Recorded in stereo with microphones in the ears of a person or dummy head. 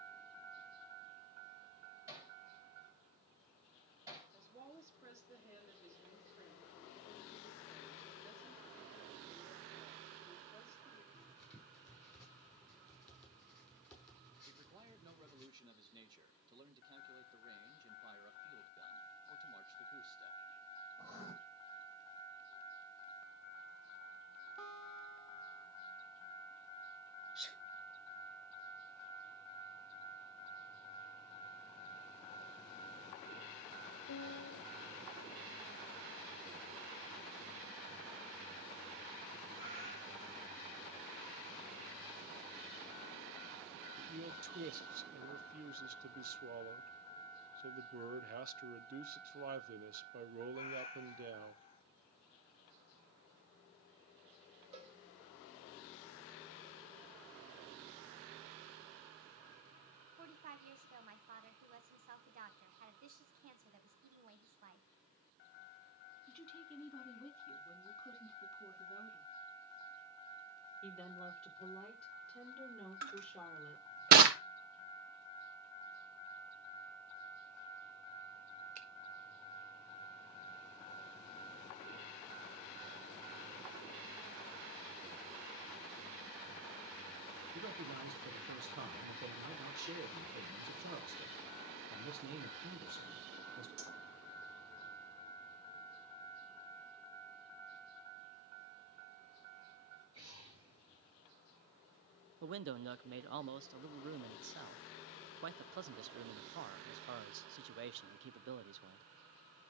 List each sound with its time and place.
2.1 s hammering: 20° right (ahead or behind), 9.5 m
4.3 s a woman speaking: 15° right (ahead or behind), 4.5 m
11.1 s writing: 5° left (ahead or behind), 5 m
14.5 s a man speaking: 25° right (ahead or behind), 1.9 m
21.0 s writing: 15° right (ahead or behind), 6.5 m
24.6 s a guitar: 5° right (ahead or behind), 3.5 m
27.4 s a sneeze: 5° right (ahead or behind), 5.5 m
34.1 s a piano: 80° left, 0.6 m
39.5 s a cat meowing: 55° right (ahead or behind), 3.5 m
44.0 s a man speaking: 50° right (ahead or behind), 1.2 m
50.5 s a cat meowing: 30° left (ahead or behind), 1.7 m
54.7 s a cowbell: 35° right (ahead or behind), 1.6 m
60.2 s a woman speaking: 40° right (ahead or behind), 1.6 m
66.3 s a woman speaking: 5° left (ahead or behind), 4.5 m
70.8 s a woman speaking: 5° left (ahead or behind), 6 m
73.0 s crushing: 55° right (ahead or behind), 2 m
78.8 s a finger snap: 45° right (ahead or behind), 1.3 m
87.5 s a man speaking: 55° right (ahead or behind), 2.0 m
93.8 s cutlery clinking: 65° right (ahead or behind), 2.5 m
100.1 s an explosion: 25° right (ahead or behind), 7 m
102.4 s a man speaking: 65° right (ahead or behind), 0.5 m